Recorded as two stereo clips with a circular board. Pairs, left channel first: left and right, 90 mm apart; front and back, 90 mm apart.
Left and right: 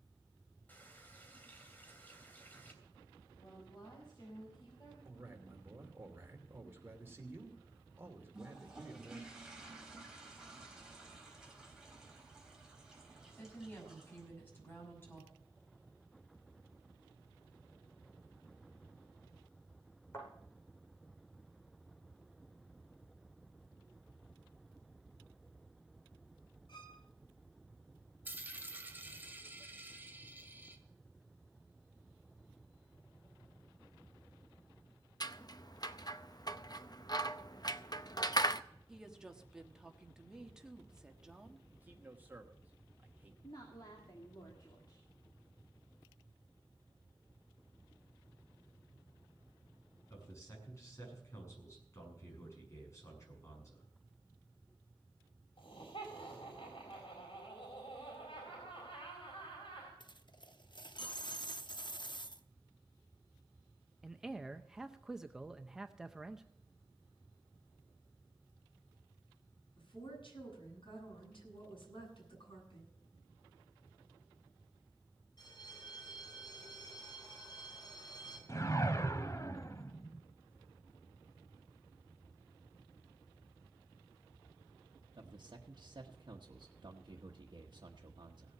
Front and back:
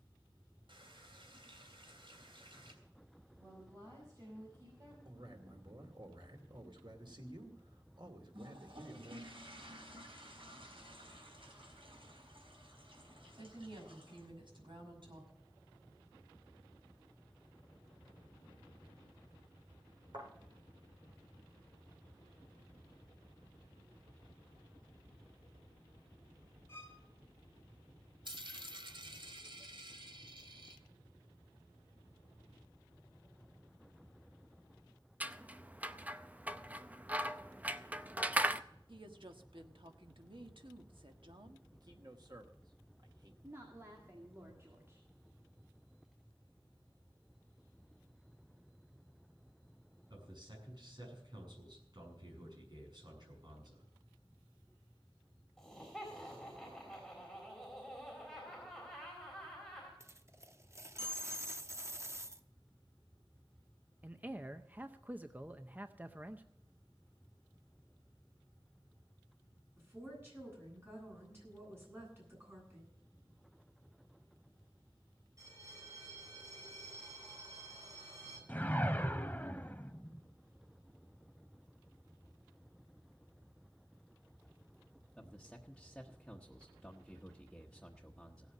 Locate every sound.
0.7 s a running tap: 160° left, 3 m
3.4 s a woman speaking: 135° left, 5 m
5.0 s a man speaking: 155° right, 2.5 m
8.3 s a toilet flushing: 175° right, 4.5 m
13.3 s a woman speaking: 155° left, 6 m
20.1 s a thud: 150° left, 9.5 m
26.7 s a violin: 65° left, 3 m
28.2 s a dropped coin: 160° right, 1.8 m
35.2 s scissors: 115° left, 0.6 m
38.9 s a woman speaking: 170° right, 1.4 m
41.7 s a man speaking: 155° right, 1.5 m
43.4 s a woman speaking: 125° left, 2.5 m
50.1 s a man speaking: 145° left, 7 m
55.6 s laughter: 90° left, 4 m
60.0 s a dropped coin: 120° left, 0.7 m
64.0 s a man speaking: 160° right, 0.6 m
69.8 s a woman speaking: 115° left, 9.5 m
75.4 s a bell: 130° left, 5 m
78.5 s a whoosh: 60° left, 0.8 m
85.2 s a man speaking: 80° right, 1.1 m